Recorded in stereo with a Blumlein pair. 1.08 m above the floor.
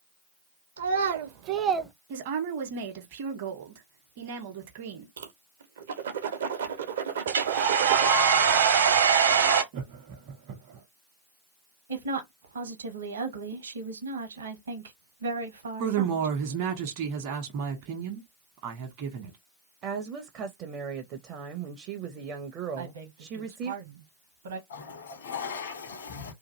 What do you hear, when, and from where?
0.8 s a child speaking: 70° right, 0.8 m; by 1.9 s 10° right, 0.6 m
2.1 s a woman speaking: 50° right, 1.0 m
5.2 s a whoosh: 65° right, 0.8 m
7.3 s a hair dryer: 60° right, 1.1 m
9.7 s laughter: 45° right, 0.9 m
11.9 s a woman speaking: 65° right, 1.1 m
15.8 s a woman speaking: 45° right, 0.9 m
19.8 s a woman speaking: 35° right, 0.6 m
22.8 s a woman speaking: 60° right, 1.1 m
24.7 s a toilet flushing: 60° left, 0.9 m